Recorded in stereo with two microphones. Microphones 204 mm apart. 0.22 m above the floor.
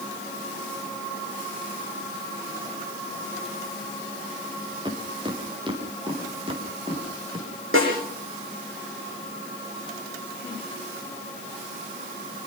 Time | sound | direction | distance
4.8 | footsteps | 20° right (ahead or behind) | 5.5 m
7.7 | a snare drum | 80° right | 9 m